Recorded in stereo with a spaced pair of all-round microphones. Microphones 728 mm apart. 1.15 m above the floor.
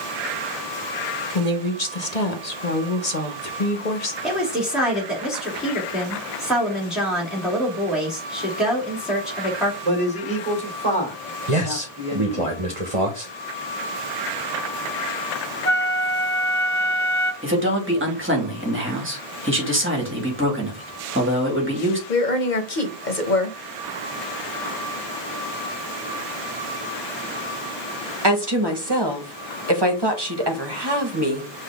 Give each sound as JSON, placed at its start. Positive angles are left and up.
{"t": 1.4, "sound": "a woman speaking", "side_deg": 60, "distance_m": 1.0}
{"t": 4.2, "sound": "a woman speaking", "side_deg": 0, "distance_m": 2.5}
{"t": 9.8, "sound": "a man speaking", "side_deg": 10, "distance_m": 3.5}
{"t": 11.5, "sound": "a man speaking", "side_deg": -45, "distance_m": 1.0}
{"t": 15.7, "sound": "a flute", "side_deg": 45, "distance_m": 1.1}
{"t": 17.4, "sound": "a man speaking", "side_deg": -15, "distance_m": 2.0}
{"t": 22.1, "sound": "a woman speaking", "side_deg": 85, "distance_m": 1.1}
{"t": 28.2, "sound": "a woman speaking", "side_deg": -35, "distance_m": 1.4}